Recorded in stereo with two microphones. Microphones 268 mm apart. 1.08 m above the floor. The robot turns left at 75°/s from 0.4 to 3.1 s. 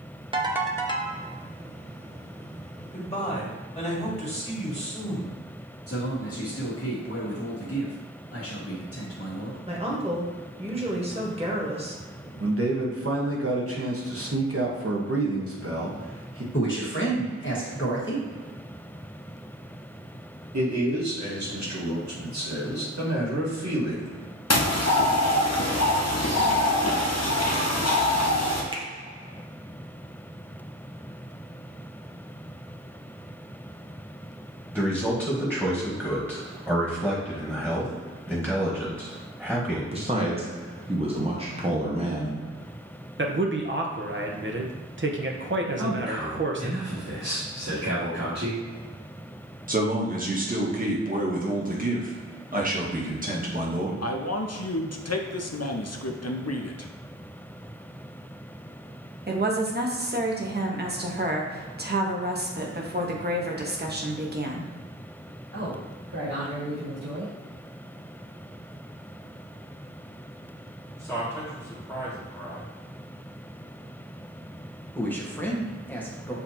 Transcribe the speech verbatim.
Goodbye, and I hope to see you soon. So long as you still keep wherewithal to give, I shall be content, my lord. My uncle, usually so garrulous. When David finally got a chance to sneak out for a breathing spell, he... Who is your friend? asked Dorothy. It is, as Mister Roachman says, a matter of feeling. The results of the choice of goods are reflected in the health, intelligence, happiness. Besides, he was a much taller man. That would be awkward, I admitted, taking it quite as a oh, matter of course. Enough of this, said Cavalcanti. So long as you still keep wherewithal to give, I shall be content, my lord. I want you to take this manuscript and read it. It was as necessary to him as to her to have a respite before the graver discussion began. Oh, cried Honor, reading with joy. Saw a touch of surprise in her eye. Who is your friend? asked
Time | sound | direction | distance
0.3 | a ringtone | 160° right | 0.5 m
2.9 | a man speaking | 35° left (ahead or behind) | 1.9 m
5.9 | a man speaking | 55° left (ahead or behind) | 1.3 m
9.7 | a woman speaking | 20° right (ahead or behind) | 1.2 m
12.4 | a man speaking | 55° right (ahead or behind) | 1.0 m
16.5 | a man speaking | 45° left (ahead or behind) | 1.5 m
20.5 | a man speaking | 75° right (ahead or behind) | 1.6 m
24.5 | a bird | 65° left (ahead or behind) | 0.8 m
28.7 | a finger snap | 20° right (ahead or behind) | 0.6 m
34.7 | a man speaking | 10° right (ahead or behind) | 1.2 m
39.9 | a man speaking | 20° right (ahead or behind) | 0.9 m
43.2 | a man speaking | 45° right (ahead or behind) | 0.7 m
45.8 | a man speaking | 75° right (ahead or behind) | 2 m
49.7 | a man speaking | 30° right (ahead or behind) | 1.0 m
54.0 | a man speaking | 65° left (ahead or behind) | 0.6 m
59.3 | a woman speaking | 35° right (ahead or behind) | 0.8 m
65.5 | a man speaking | 75° right (ahead or behind) | 1.9 m
71.0 | a man speaking | 10° left (ahead or behind) | 1.2 m
75.0 | a man speaking | 5° left (ahead or behind) | 1.0 m